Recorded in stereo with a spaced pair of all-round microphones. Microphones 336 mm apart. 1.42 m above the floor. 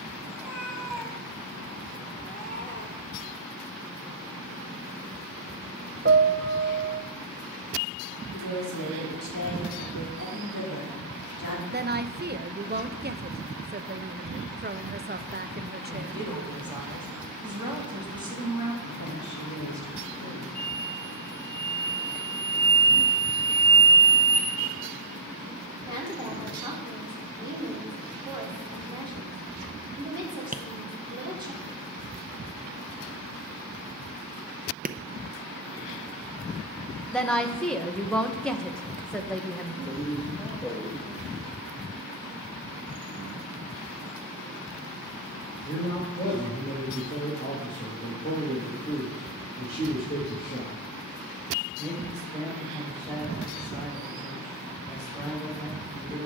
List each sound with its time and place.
0.3 s a cat meowing: 5° right (ahead or behind), 2 m; by 3.2 s 45° left (ahead or behind), 1.1 m
6.0 s a piano: 35° right (ahead or behind), 0.6 m
8.3 s a woman speaking: 75° left (ahead or behind), 3 m
11.7 s a woman speaking: 30° right (ahead or behind), 0.5 m
15.9 s a woman speaking: 15° right (ahead or behind), 2.5 m
18.8 s a woman speaking: 55° left (ahead or behind), 2.5 m
20.6 s an explosion: 50° left (ahead or behind), 4.5 m
25.9 s a woman speaking: 15° right (ahead or behind), 3.5 m
30.5 s tapping: 25° right (ahead or behind), 0.6 m
37.1 s a woman speaking: centre (ahead or behind), 1.1 m
39.9 s a man speaking: 15° left (ahead or behind), 1.8 m
45.6 s a man speaking: 25° left (ahead or behind), 2 m
51.8 s a man speaking: 15° left (ahead or behind), 5 m